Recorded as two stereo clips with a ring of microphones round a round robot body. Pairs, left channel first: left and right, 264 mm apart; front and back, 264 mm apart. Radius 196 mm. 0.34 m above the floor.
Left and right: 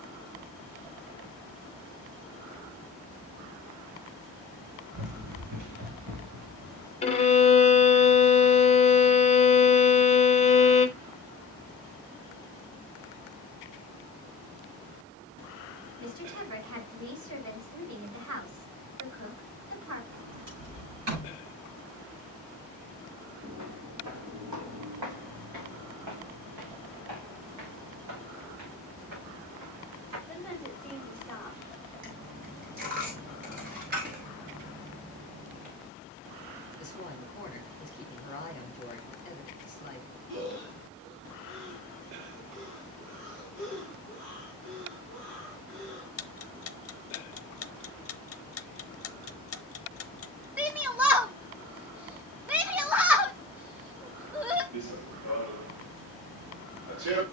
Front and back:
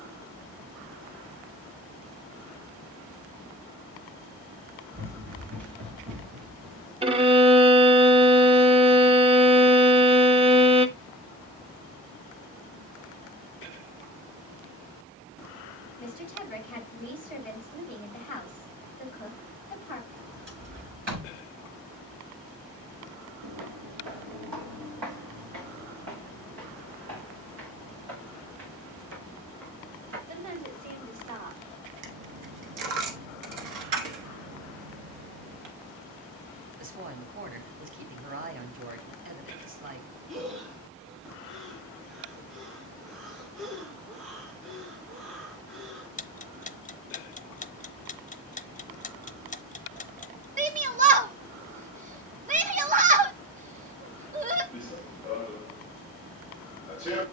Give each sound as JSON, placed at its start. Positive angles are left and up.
{"t": 4.9, "sound": "running footsteps", "azimuth_deg": -120, "distance_m": 1.4}
{"t": 7.0, "sound": "a violin", "azimuth_deg": 130, "distance_m": 0.9}
{"t": 16.0, "sound": "a woman speaking", "azimuth_deg": -90, "distance_m": 6.0}
{"t": 20.1, "sound": "a sliding door", "azimuth_deg": -125, "distance_m": 6.5}
{"t": 23.4, "sound": "footsteps", "azimuth_deg": -150, "distance_m": 1.0}
{"t": 30.3, "sound": "a woman speaking", "azimuth_deg": 175, "distance_m": 3.0}
{"t": 32.0, "sound": "a dropped coin", "azimuth_deg": -160, "distance_m": 1.0}
{"t": 36.8, "sound": "a woman speaking", "azimuth_deg": 150, "distance_m": 2.0}
{"t": 40.3, "sound": "breathing", "azimuth_deg": -135, "distance_m": 2.5}
{"t": 46.2, "sound": "ticking", "azimuth_deg": 60, "distance_m": 0.7}
{"t": 50.6, "sound": "a shout", "azimuth_deg": -170, "distance_m": 0.9}
{"t": 54.7, "sound": "running footsteps", "azimuth_deg": -85, "distance_m": 1.9}